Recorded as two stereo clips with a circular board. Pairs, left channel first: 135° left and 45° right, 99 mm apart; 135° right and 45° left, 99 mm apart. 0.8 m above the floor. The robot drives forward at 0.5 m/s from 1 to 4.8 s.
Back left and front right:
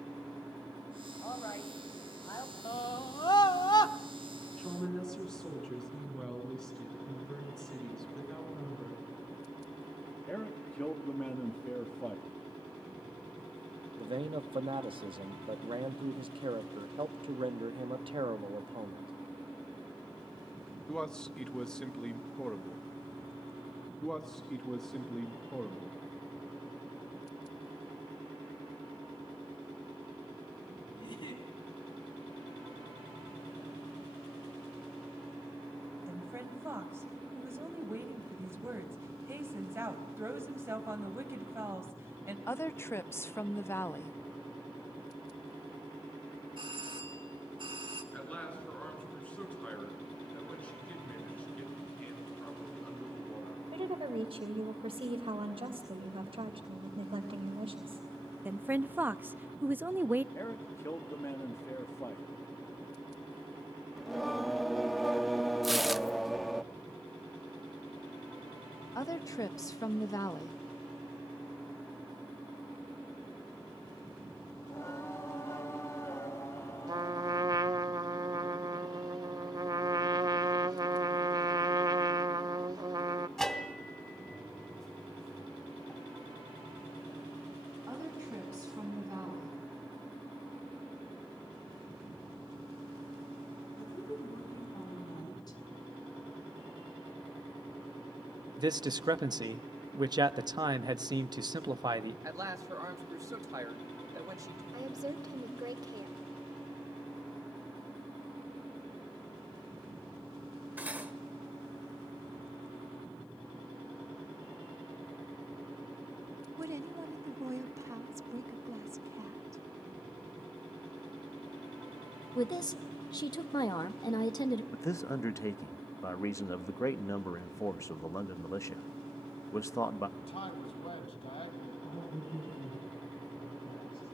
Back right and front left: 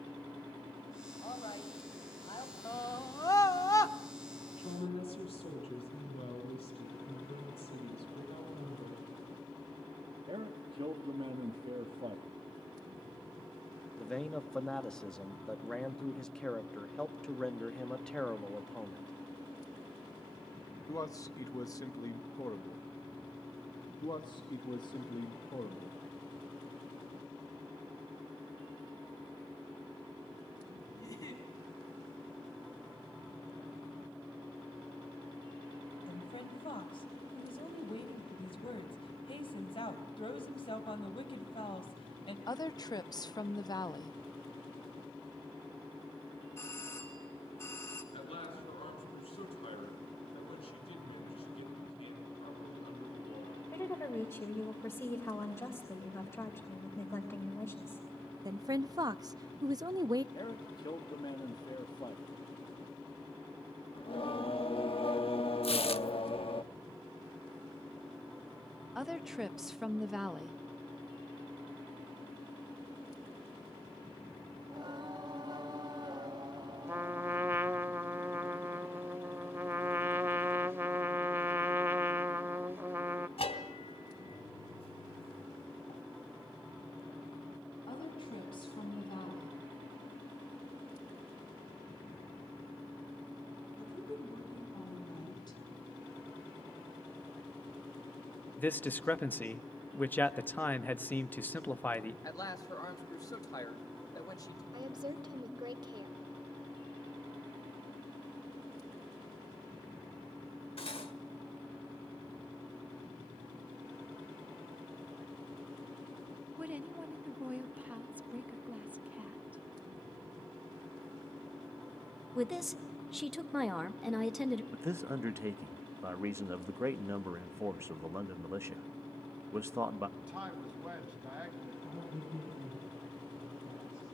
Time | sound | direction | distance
1.2 | a woman speaking | 165° right | 4 m
2.6 | a scream | 170° left | 1.5 m
4.6 | a woman speaking | 140° right | 9 m
10.3 | a man speaking | 60° left | 1.5 m
14.0 | a man speaking | 50° right | 1.1 m
20.9 | a man speaking | 150° right | 1.2 m
24.0 | a man speaking | 140° right | 1.5 m
30.9 | a giggle | 175° left | 5 m
36.1 | a woman speaking | 110° right | 4.5 m
42.5 | a woman speaking | 165° right | 0.5 m
46.6 | a doorbell | 75° right | 3 m
48.1 | a man speaking | 150° right | 8.5 m
53.7 | a woman speaking | 75° right | 3 m
58.5 | a woman speaking | 20° left | 0.7 m
60.4 | a man speaking | 170° right | 1.3 m
64.0 | singing | 135° right | 1.1 m
65.6 | tearing paper | 135° right | 0.9 m
69.0 | a woman speaking | 130° left | 0.6 m
74.6 | singing | 80° left | 1.8 m
76.9 | a trumpet | 15° right | 0.7 m
83.4 | a bell | 140° right | 2.5 m
87.9 | a woman speaking | 115° right | 6 m
93.8 | a woman speaking | 175° right | 8 m
98.6 | a man speaking | 70° right | 1.1 m
102.2 | a man speaking | 95° right | 1.7 m
104.7 | a woman speaking | 5° left | 2 m
110.8 | cutlery clinking | 120° right | 1.7 m
116.6 | a woman speaking | 15° right | 0.9 m
122.3 | a woman speaking | 130° left | 1.3 m
124.7 | a man speaking | 95° left | 0.9 m
130.2 | a man speaking | 120° left | 5.5 m
131.8 | a man speaking | 165° left | 7 m